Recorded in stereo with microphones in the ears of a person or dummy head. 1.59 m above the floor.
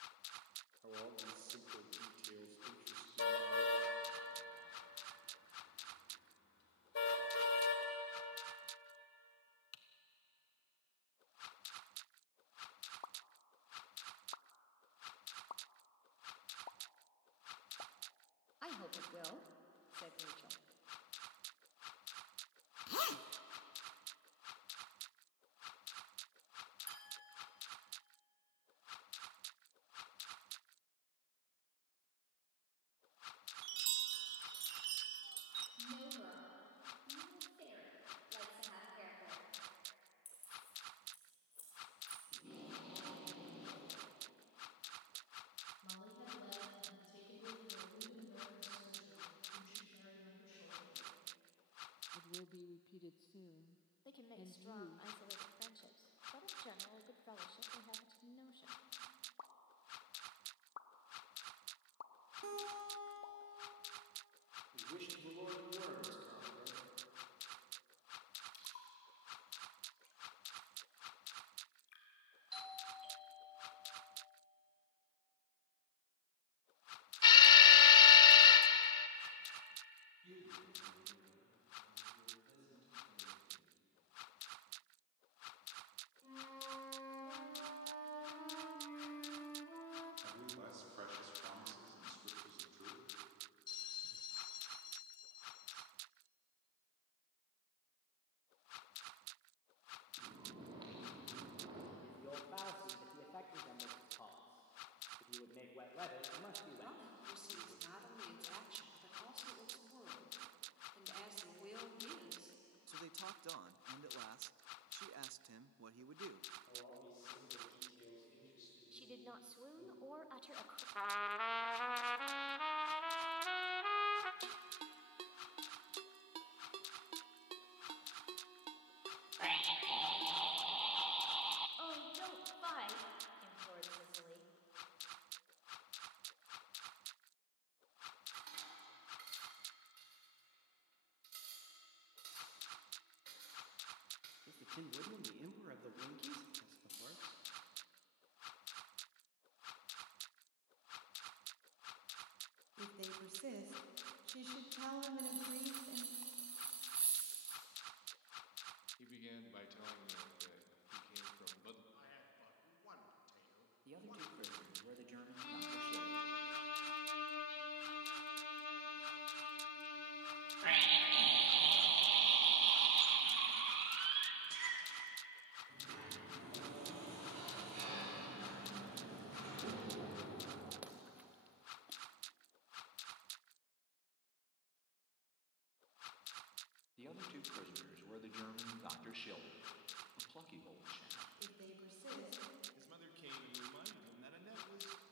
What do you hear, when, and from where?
0.8 s a man speaking: 50° right (ahead or behind), 2.5 m
3.2 s a car horn: 65° left (ahead or behind), 3.5 m
9.7 s typing on a keyboard: 80° left, 1.0 m
13.0 s a pop: 30° left (ahead or behind), 0.6 m
18.6 s a woman speaking: 5° left (ahead or behind), 2 m
22.9 s a zipper: 80° left, 0.7 m
26.9 s a clink: 10° left (ahead or behind), 1.7 m
33.6 s a chime: 60° right (ahead or behind), 0.7 m
35.8 s a woman speaking: 30° right (ahead or behind), 4 m
40.2 s keys jangling: 35° left (ahead or behind), 5 m
42.3 s tape being pulled: 10° right (ahead or behind), 9.5 m
45.8 s a woman speaking: 80° left, 7 m
52.1 s a woman speaking: 20° left (ahead or behind), 0.8 m
54.0 s a woman speaking: 30° left (ahead or behind), 1.7 m
59.4 s a pop: 65° left (ahead or behind), 1.2 m
62.4 s a guitar: 65° right (ahead or behind), 4 m
64.7 s a man speaking: 40° right (ahead or behind), 5 m
68.5 s a splash: 55° left (ahead or behind), 2.5 m
72.5 s a doorbell: centre (ahead or behind), 2.5 m
77.2 s an alarm: 20° left (ahead or behind), 0.5 m
80.2 s a man speaking: 40° right (ahead or behind), 10 m
86.2 s a flute: 20° right (ahead or behind), 6.5 m
88.8 s a flute: 10° left (ahead or behind), 2 m
90.2 s a man speaking: 40° right (ahead or behind), 4 m
93.7 s a bell: 25° left (ahead or behind), 0.6 m
100.2 s snoring: 25° right (ahead or behind), 4 m
102.0 s a man speaking: 15° left (ahead or behind), 1.8 m
106.8 s a woman speaking: 10° right (ahead or behind), 4 m
112.9 s a man speaking: 75° right (ahead or behind), 0.8 m
116.7 s a man speaking: 45° left (ahead or behind), 9 m
118.9 s a woman speaking: 5° right (ahead or behind), 1.5 m
121.0 s a trumpet: 5° left (ahead or behind), 0.7 m
124.4 s a ringtone: 35° right (ahead or behind), 0.7 m
129.4 s a scream: 5° right (ahead or behind), 0.7 m
131.8 s a woman speaking: 5° left (ahead or behind), 3 m
138.3 s dishes clattering: 55° right (ahead or behind), 3.5 m
144.5 s a man speaking: 45° right (ahead or behind), 1.4 m
146.9 s a camera shutter: 40° left (ahead or behind), 4 m
152.8 s a woman speaking: 60° right (ahead or behind), 2 m
155.2 s a dropped coin: 10° right (ahead or behind), 2 m
159.0 s a man speaking: 45° left (ahead or behind), 2 m
161.9 s a man speaking: 80° left, 2.5 m
163.8 s a man speaking: 55° right (ahead or behind), 2.5 m
165.4 s a violin: 40° left (ahead or behind), 2 m
170.6 s a scream: 70° right (ahead or behind), 2.5 m
175.7 s a sliding door: 40° right (ahead or behind), 8 m
180.8 s a splash: 10° right (ahead or behind), 1.0 m
187.0 s a man speaking: 5° left (ahead or behind), 2.5 m
191.4 s a woman speaking: 80° right, 5 m
192.8 s a man speaking: 80° right, 2.0 m